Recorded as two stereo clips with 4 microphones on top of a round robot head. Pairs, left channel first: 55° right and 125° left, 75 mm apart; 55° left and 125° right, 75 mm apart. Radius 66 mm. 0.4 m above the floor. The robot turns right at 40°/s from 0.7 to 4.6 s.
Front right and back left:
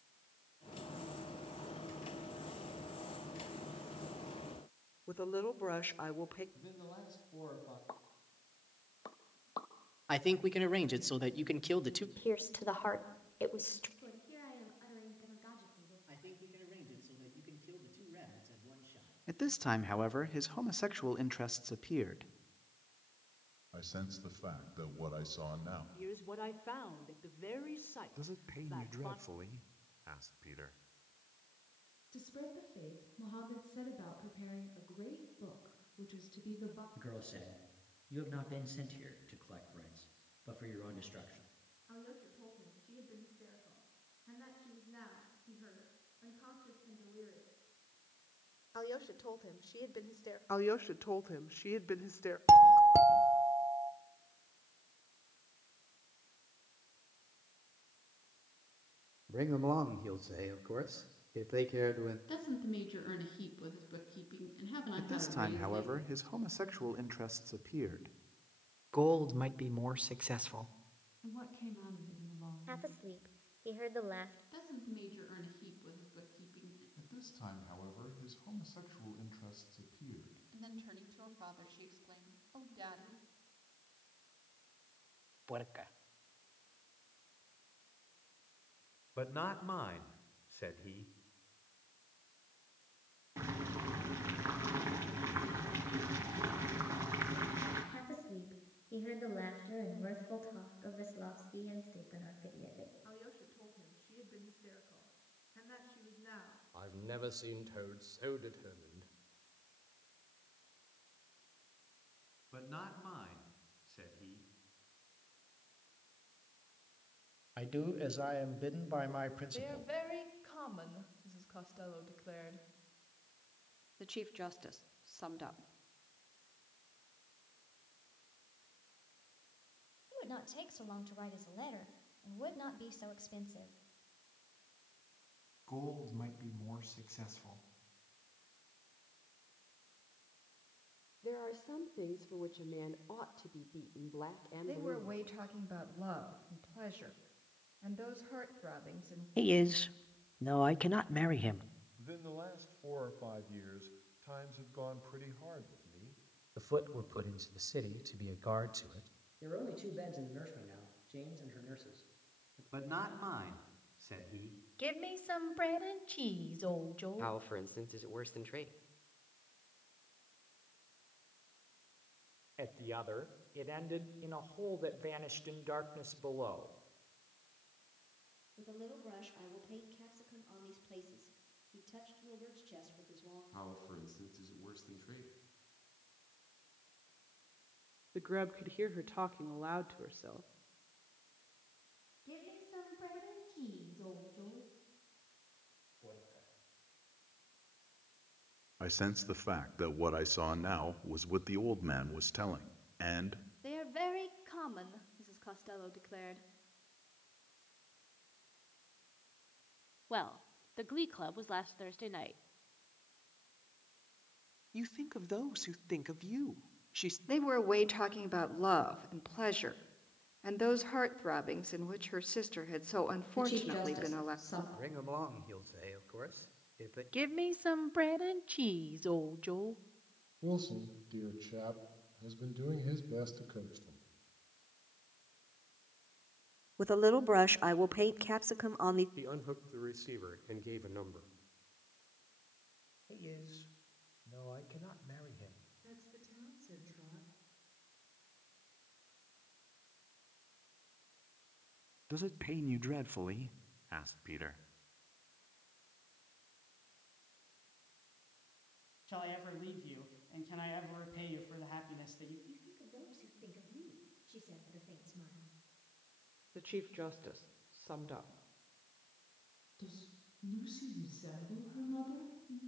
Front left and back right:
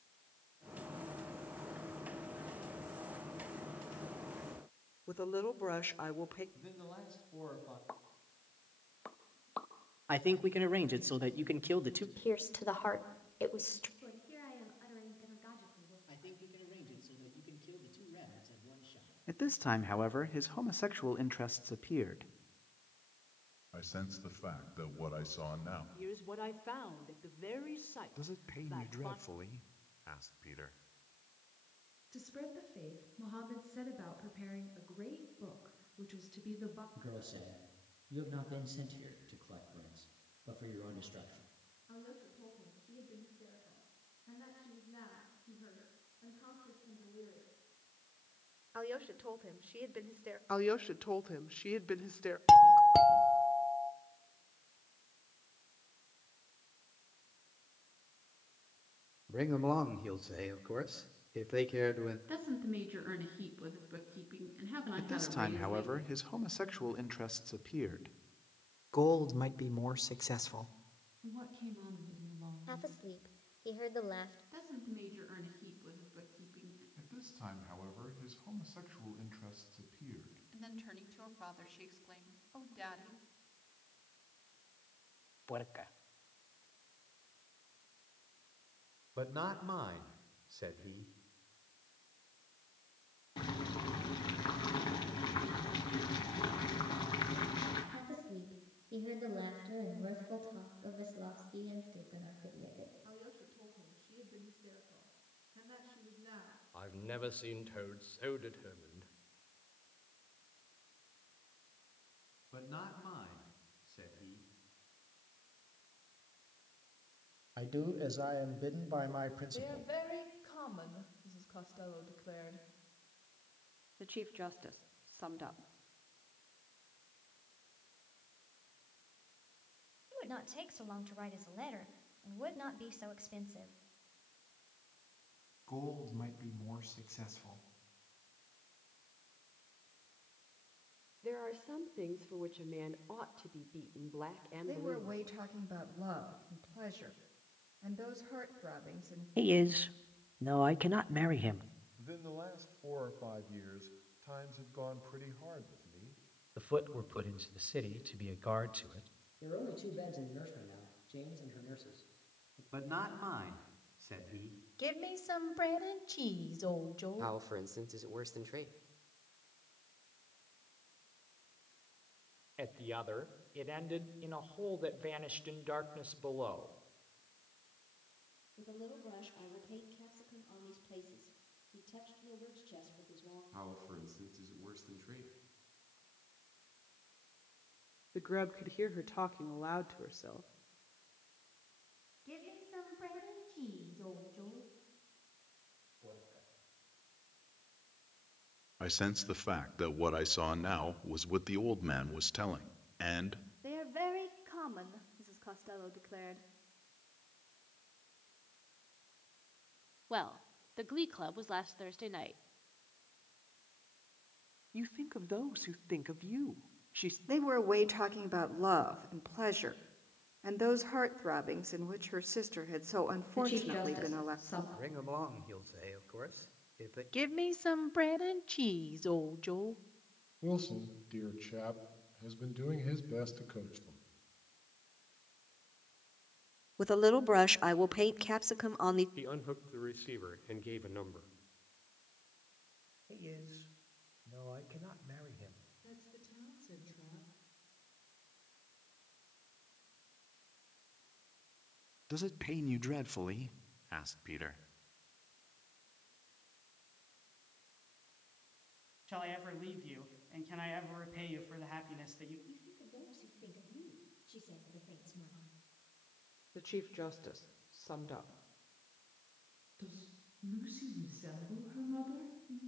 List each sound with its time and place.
5.1 s a woman speaking: straight ahead, 1.3 m
6.5 s a man speaking: 25° right, 5.5 m
7.9 s a pop: 20° right, 1.3 m
10.1 s a man speaking: 145° right, 1.5 m
12.2 s a woman speaking: straight ahead, 2 m
14.0 s a woman speaking: 5° right, 6.5 m
16.1 s a man speaking: 60° left, 10 m
19.3 s a man speaking: 25° left, 1.1 m
23.7 s a man speaking: 105° left, 3 m
25.9 s a woman speaking: straight ahead, 1.7 m
28.2 s a man speaking: 90° left, 1.2 m
32.1 s a woman speaking: 40° right, 6 m
37.0 s a man speaking: 130° right, 7.5 m
41.9 s a woman speaking: 25° left, 7 m
48.7 s a woman speaking: 60° right, 1.8 m
50.5 s a woman speaking: 15° right, 1.0 m
52.5 s a doorbell: 150° left, 1.6 m
59.3 s a man speaking: 155° left, 1.3 m
62.3 s a woman speaking: 60° right, 5.5 m
65.0 s a man speaking: 130° left, 1.7 m
68.9 s a man speaking: 55° left, 1.3 m
71.2 s a woman speaking: 110° right, 5.5 m
72.7 s a woman speaking: 65° left, 1.5 m
74.5 s a woman speaking: 75° right, 6.5 m
77.0 s a man speaking: 50° right, 4.5 m
80.5 s a woman speaking: 145° left, 3 m
85.5 s a man speaking: 80° left, 1.0 m
89.2 s a man speaking: 110° right, 2 m
93.4 s boiling: 70° left, 4.5 m
97.9 s a woman speaking: 115° right, 9 m
103.0 s a woman speaking: 115° right, 7.5 m
106.7 s a man speaking: 120° left, 1.9 m
112.5 s a man speaking: 30° left, 5 m
117.6 s a man speaking: 155° right, 2.5 m
119.5 s a woman speaking: 30° left, 2.5 m
124.0 s a woman speaking: 155° right, 1.3 m
130.1 s a woman speaking: 50° right, 2.5 m
135.7 s a man speaking: straight ahead, 4.5 m
141.2 s a woman speaking: 50° right, 1.4 m
144.7 s a woman speaking: 170° right, 2 m
149.4 s a man speaking: 100° right, 0.9 m
152.0 s a man speaking: straight behind, 2.5 m
156.6 s a man speaking: 160° left, 1.8 m
159.4 s a man speaking: 50° left, 8.5 m
162.7 s a man speaking: straight behind, 3.5 m
164.8 s a woman speaking: 15° left, 2.0 m
167.2 s a man speaking: 115° right, 1.7 m
172.6 s a man speaking: 165° left, 2.0 m
178.6 s a woman speaking: 40° left, 9.5 m
183.5 s a man speaking: 85° right, 5.5 m
188.2 s a woman speaking: 75° left, 1.0 m
192.2 s a woman speaking: 25° right, 5 m
196.0 s a man speaking: 95° right, 8.5 m
198.8 s a man speaking: 155° left, 1.0 m
203.6 s a woman speaking: 120° right, 1.4 m
210.1 s a woman speaking: 75° right, 0.8 m
214.7 s a woman speaking: 155° right, 1.0 m
217.3 s a woman speaking: 115° right, 1.5 m
223.4 s a woman speaking: 10° right, 7.5 m
224.7 s a man speaking: straight behind, 2.0 m
227.1 s a woman speaking: 100° left, 0.8 m
230.4 s a man speaking: 130° left, 2.5 m
236.8 s a woman speaking: 155° left, 0.9 m
239.2 s a man speaking: 110° left, 1.7 m
243.1 s a man speaking: 85° right, 2.5 m
245.8 s a woman speaking: 70° left, 8.5 m
252.1 s a man speaking: 140° left, 0.8 m
259.1 s a man speaking: 50° right, 4.5 m
262.5 s a woman speaking: 50° left, 10 m
266.6 s a woman speaking: 70° left, 1.6 m
269.8 s a woman speaking: 60° right, 7.5 m